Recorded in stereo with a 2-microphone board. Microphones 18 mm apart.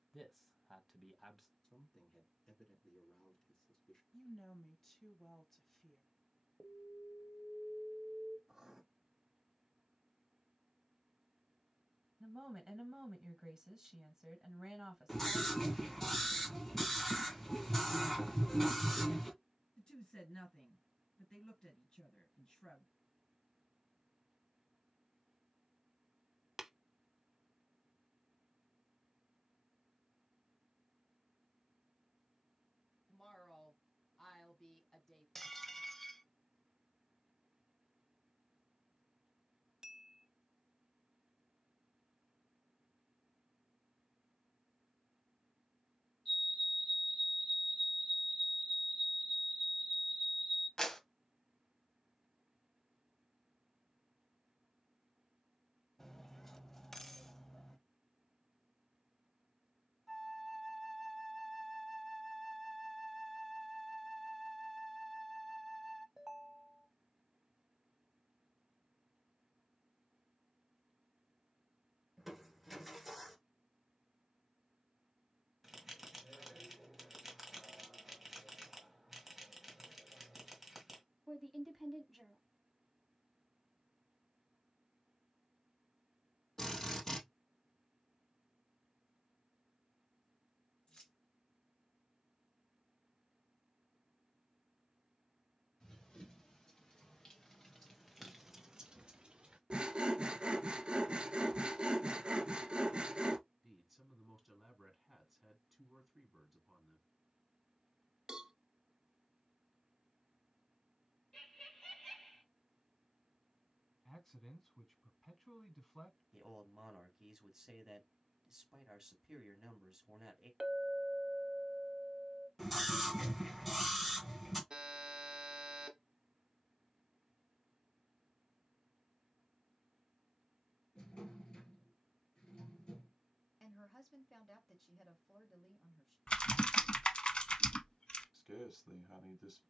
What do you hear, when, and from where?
0.1 s a man speaking: 5° right (ahead or behind), 1.2 m
1.6 s a man speaking: 35° left (ahead or behind), 2.5 m
4.1 s a woman speaking: 15° left (ahead or behind), 1.1 m
6.6 s an alarm: 20° right (ahead or behind), 0.9 m
8.5 s writing: 30° right (ahead or behind), 1.4 m
12.2 s a woman speaking: 30° right (ahead or behind), 1.4 m
15.1 s a scream: 10° left (ahead or behind), 2.5 m
19.8 s a woman speaking: 50° left (ahead or behind), 3.5 m
26.6 s tapping: 25° right (ahead or behind), 0.5 m
33.1 s a woman speaking: 30° left (ahead or behind), 1.6 m
35.4 s dishes clattering: 10° left (ahead or behind), 0.6 m
39.8 s a bell: 40° right (ahead or behind), 0.7 m
46.2 s a fire alarm: 15° left (ahead or behind), 3 m
50.8 s a clap: 25° left (ahead or behind), 0.8 m
56.0 s cutlery clinking: 15° left (ahead or behind), 0.6 m
60.1 s a flute: centre (ahead or behind), 0.5 m
66.2 s a ringtone: 30° right (ahead or behind), 0.7 m
72.2 s crushing: centre (ahead or behind), 1.7 m
75.6 s a bell: 10° right (ahead or behind), 2.0 m
81.3 s a woman speaking: centre (ahead or behind), 1.6 m
86.6 s a drill: 25° left (ahead or behind), 3 m
90.9 s keys jangling: 50° left (ahead or behind), 2.5 m
95.8 s running footsteps: 50° left (ahead or behind), 3 m; by 99.6 s 80° right, 1.3 m
99.7 s sawing: 75° right (ahead or behind), 0.7 m
103.6 s a man speaking: centre (ahead or behind), 1.8 m
108.3 s a cowbell: 35° right (ahead or behind), 0.5 m
111.3 s laughter: 50° left (ahead or behind), 2.5 m
114.0 s a man speaking: 15° left (ahead or behind), 1.7 m
116.3 s a man speaking: 30° right (ahead or behind), 1.2 m
120.6 s a clink: 25° right (ahead or behind), 0.6 m
122.6 s a scream: centre (ahead or behind), 2 m
124.7 s a buzzer: 55° right (ahead or behind), 1.0 m
130.9 s a drawer: 55° left (ahead or behind), 3 m
133.6 s a woman speaking: centre (ahead or behind), 1.1 m
136.3 s typing on a keyboard: 70° left (ahead or behind), 0.5 m
138.3 s a man speaking: 15° right (ahead or behind), 1.2 m